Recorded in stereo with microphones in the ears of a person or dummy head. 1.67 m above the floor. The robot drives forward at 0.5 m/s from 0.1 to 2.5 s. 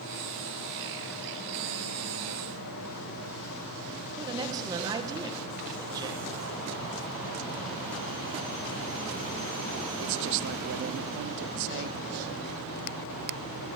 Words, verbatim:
What an excellent idea, Jay. It's just like what Amy did say.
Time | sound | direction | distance
4.2 | a woman speaking | 20° right (ahead or behind) | 1.8 m
10.0 | a man speaking | 65° right (ahead or behind) | 0.8 m